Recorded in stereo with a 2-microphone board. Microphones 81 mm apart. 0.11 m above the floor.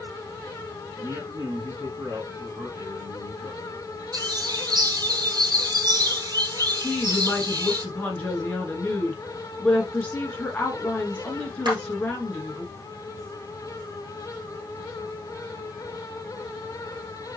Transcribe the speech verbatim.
In the afternoon, he took her out for her air and little drive. He who might have looked upon Josiana nude would have perceived her outlines only through a surrounding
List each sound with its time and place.
1.0 s a man speaking: 55° right (ahead or behind), 2.5 m
4.1 s a bird: 55° right (ahead or behind), 0.8 m
6.8 s a woman speaking: 20° left (ahead or behind), 1.3 m
11.7 s a clap: 65° right (ahead or behind), 2 m